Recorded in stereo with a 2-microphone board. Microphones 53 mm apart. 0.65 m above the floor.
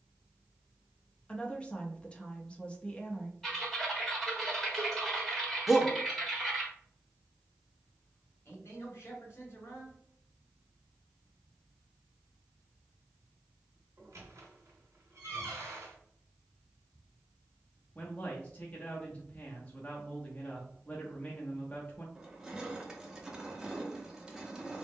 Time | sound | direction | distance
1.3 | a woman speaking | 20° left (ahead or behind) | 0.7 m
3.4 | typing on a keyboard | 5° left (ahead or behind) | 1.2 m
5.7 | a shout | centre (ahead or behind) | 0.7 m
8.4 | a man speaking | 50° left (ahead or behind) | 2 m
14.0 | a squeak | 60° right (ahead or behind) | 1.4 m
17.9 | a man speaking | 30° left (ahead or behind) | 0.8 m
22.1 | crushing | 10° right (ahead or behind) | 0.7 m